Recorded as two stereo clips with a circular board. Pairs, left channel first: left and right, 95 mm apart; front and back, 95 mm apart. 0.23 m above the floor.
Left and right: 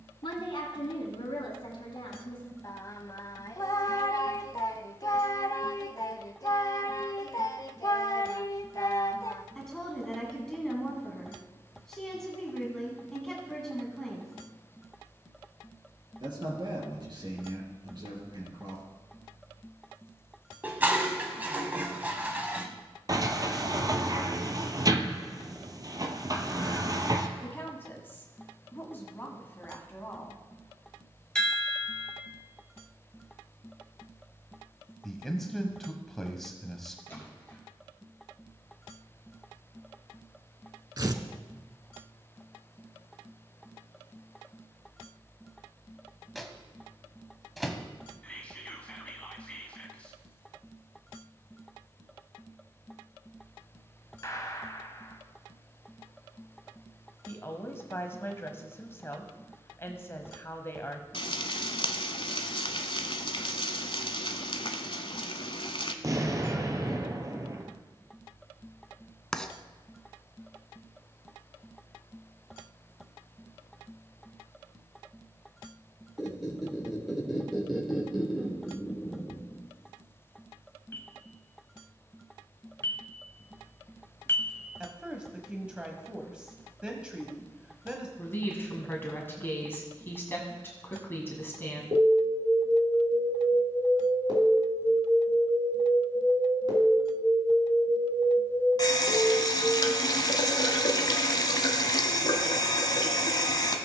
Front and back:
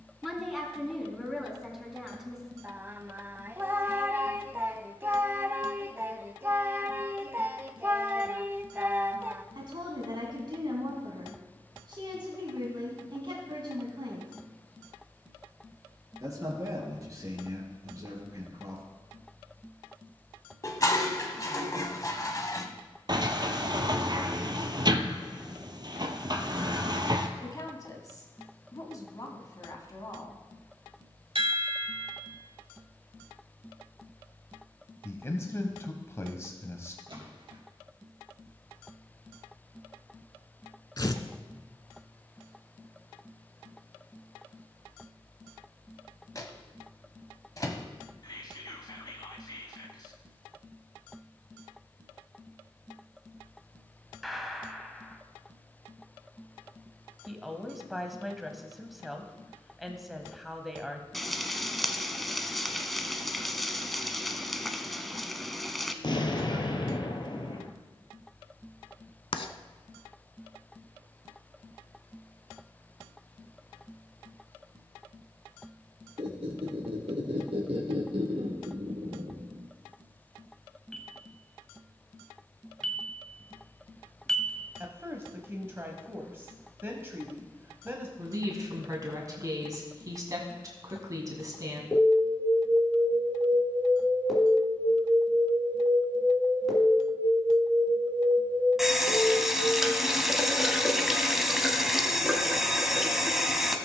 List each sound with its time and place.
0.2 s a woman speaking: 95° left, 2.5 m
2.6 s singing: 120° left, 0.5 m
9.6 s a woman speaking: 175° left, 1.8 m
16.2 s a man speaking: 130° right, 3.5 m
20.6 s dishes clattering: 25° right, 1.1 m
23.1 s a sliding door: 140° right, 0.9 m
27.4 s a woman speaking: 30° left, 1.7 m
31.4 s a chime: 170° left, 2 m
35.0 s a man speaking: 10° left, 1.1 m
37.1 s a splash: 160° left, 3 m
41.0 s tearing paper: 45° right, 0.7 m
46.4 s a microwave: straight ahead, 1.1 m
48.2 s whispering: 20° left, 1.7 m
54.2 s a gunshot: 90° left, 1.0 m
57.3 s a woman speaking: 95° left, 1.0 m
61.1 s frying: 90° left, 0.8 m
66.0 s an explosion: 35° right, 1.2 m
69.3 s writing: 5° left, 0.6 m
76.2 s a squeak: straight behind, 2.5 m
80.9 s a bell: 80° left, 1.1 m
84.8 s a woman speaking: 160° right, 1.0 m
88.2 s a woman speaking: 145° left, 1.9 m
91.9 s an alarm: 90° right, 3.5 m
98.8 s a running tap: 95° left, 0.9 m